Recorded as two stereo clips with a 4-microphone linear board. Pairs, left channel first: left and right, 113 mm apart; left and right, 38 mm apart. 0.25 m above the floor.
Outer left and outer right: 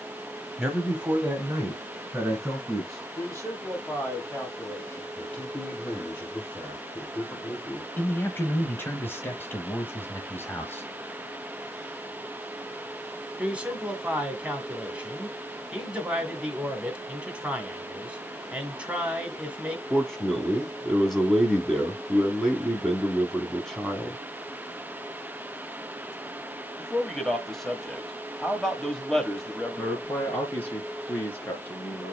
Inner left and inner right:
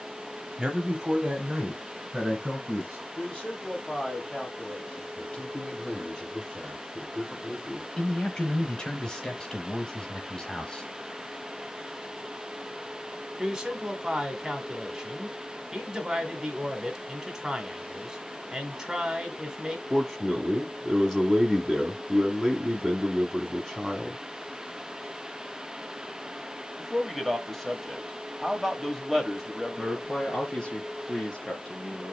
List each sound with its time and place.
0.6 s a man speaking: 10° right (ahead or behind), 1.4 m; by 3.0 s 5° right (ahead or behind), 3.5 m
3.1 s a man speaking: 20° left (ahead or behind), 6.5 m
5.2 s a man speaking: 15° left (ahead or behind), 6.5 m
8.0 s a man speaking: 20° left (ahead or behind), 1.0 m
13.4 s a man speaking: 10° right (ahead or behind), 2 m
19.9 s a man speaking: 5° left (ahead or behind), 1.7 m
26.8 s a man speaking: 5° left (ahead or behind), 1.7 m
29.8 s a man speaking: 15° left (ahead or behind), 3 m